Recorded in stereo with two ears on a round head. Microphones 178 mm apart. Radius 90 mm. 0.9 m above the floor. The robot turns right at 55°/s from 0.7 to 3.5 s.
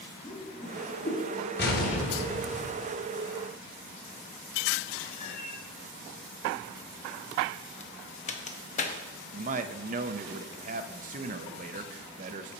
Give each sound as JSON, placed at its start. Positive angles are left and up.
{"t": 0.2, "sound": "a whoosh", "side_deg": 25, "distance_m": 2.0}
{"t": 1.6, "sound": "an explosion", "azimuth_deg": 125, "distance_m": 1.6}
{"t": 5.1, "sound": "a cat meowing", "side_deg": 40, "distance_m": 1.7}
{"t": 7.8, "sound": "a crack", "side_deg": 35, "distance_m": 0.8}
{"t": 9.3, "sound": "a man speaking", "side_deg": -40, "distance_m": 0.7}